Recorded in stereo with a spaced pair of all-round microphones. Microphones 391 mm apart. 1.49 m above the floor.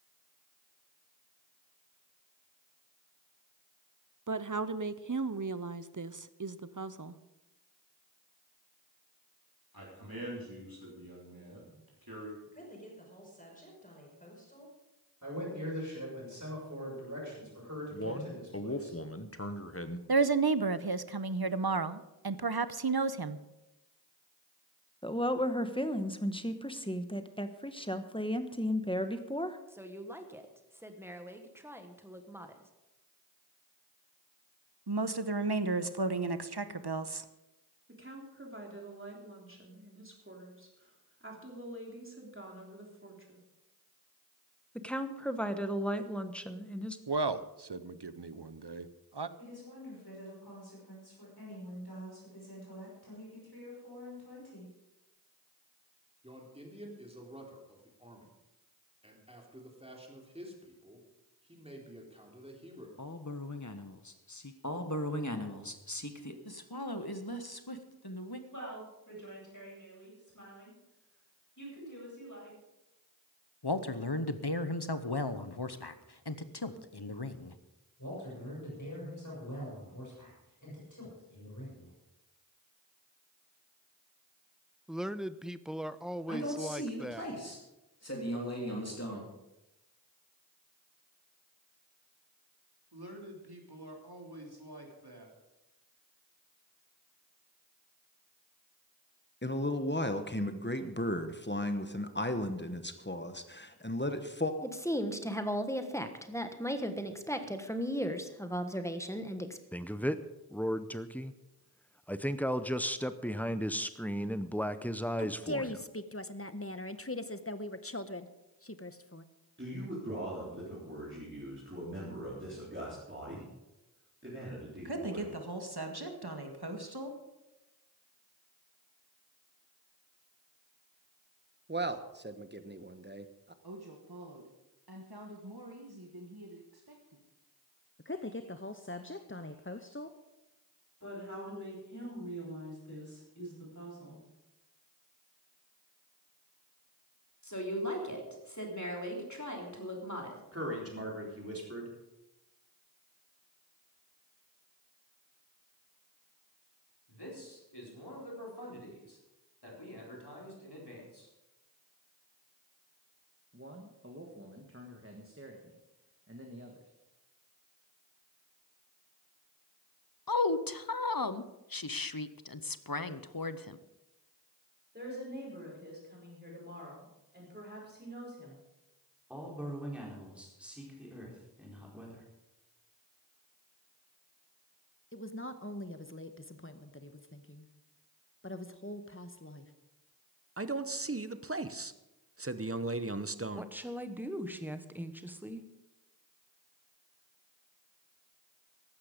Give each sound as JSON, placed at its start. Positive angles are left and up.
{"t": 4.3, "sound": "a woman speaking", "side_deg": -50, "distance_m": 0.7}
{"t": 9.7, "sound": "a man speaking", "side_deg": -60, "distance_m": 4.0}
{"t": 12.4, "sound": "a woman speaking", "side_deg": 20, "distance_m": 5.0}
{"t": 15.2, "sound": "a man speaking", "side_deg": -45, "distance_m": 6.5}
{"t": 17.9, "sound": "a man speaking", "side_deg": 35, "distance_m": 1.1}
{"t": 20.1, "sound": "a woman speaking", "side_deg": -65, "distance_m": 0.7}
{"t": 25.0, "sound": "a woman speaking", "side_deg": 15, "distance_m": 1.0}
{"t": 29.7, "sound": "a woman speaking", "side_deg": -5, "distance_m": 1.4}
{"t": 34.9, "sound": "a woman speaking", "side_deg": -75, "distance_m": 1.0}
{"t": 37.9, "sound": "a woman speaking", "side_deg": -30, "distance_m": 3.0}
{"t": 44.8, "sound": "a woman speaking", "side_deg": 5, "distance_m": 1.0}
{"t": 47.1, "sound": "a man speaking", "side_deg": -80, "distance_m": 0.8}
{"t": 49.4, "sound": "a woman speaking", "side_deg": 70, "distance_m": 5.5}
{"t": 56.2, "sound": "a man speaking", "side_deg": -15, "distance_m": 3.0}
{"t": 63.0, "sound": "a man speaking", "side_deg": 45, "distance_m": 0.8}
{"t": 64.6, "sound": "a man speaking", "side_deg": 45, "distance_m": 1.5}
{"t": 66.5, "sound": "a woman speaking", "side_deg": 65, "distance_m": 1.4}
{"t": 68.5, "sound": "a woman speaking", "side_deg": 50, "distance_m": 8.5}
{"t": 73.6, "sound": "a man speaking", "side_deg": 75, "distance_m": 1.0}
{"t": 78.0, "sound": "a man speaking", "side_deg": 50, "distance_m": 6.5}
{"t": 84.9, "sound": "a man speaking", "side_deg": 0, "distance_m": 0.5}
{"t": 86.3, "sound": "a man speaking", "side_deg": 40, "distance_m": 3.0}
{"t": 92.9, "sound": "a man speaking", "side_deg": -75, "distance_m": 3.0}
{"t": 99.4, "sound": "a man speaking", "side_deg": 25, "distance_m": 1.0}
{"t": 104.6, "sound": "a woman speaking", "side_deg": 5, "distance_m": 1.3}
{"t": 109.7, "sound": "a man speaking", "side_deg": 5, "distance_m": 0.6}
{"t": 115.2, "sound": "a woman speaking", "side_deg": 35, "distance_m": 0.8}
{"t": 119.6, "sound": "a man speaking", "side_deg": -30, "distance_m": 3.5}
{"t": 124.8, "sound": "a woman speaking", "side_deg": -70, "distance_m": 1.9}
{"t": 131.7, "sound": "a man speaking", "side_deg": -25, "distance_m": 1.0}
{"t": 133.6, "sound": "a woman speaking", "side_deg": -70, "distance_m": 1.5}
{"t": 138.0, "sound": "a woman speaking", "side_deg": 30, "distance_m": 0.7}
{"t": 141.0, "sound": "a woman speaking", "side_deg": 45, "distance_m": 9.0}
{"t": 147.4, "sound": "a woman speaking", "side_deg": 45, "distance_m": 3.5}
{"t": 150.5, "sound": "a man speaking", "side_deg": -35, "distance_m": 4.0}
{"t": 157.1, "sound": "a man speaking", "side_deg": 80, "distance_m": 4.5}
{"t": 163.5, "sound": "a man speaking", "side_deg": -35, "distance_m": 1.5}
{"t": 170.3, "sound": "a woman speaking", "side_deg": 60, "distance_m": 0.8}
{"t": 174.9, "sound": "a woman speaking", "side_deg": -25, "distance_m": 6.0}
{"t": 179.3, "sound": "a man speaking", "side_deg": -5, "distance_m": 3.5}
{"t": 185.1, "sound": "a woman speaking", "side_deg": 30, "distance_m": 1.0}
{"t": 190.6, "sound": "a man speaking", "side_deg": -35, "distance_m": 0.8}
{"t": 193.6, "sound": "a woman speaking", "side_deg": -5, "distance_m": 1.1}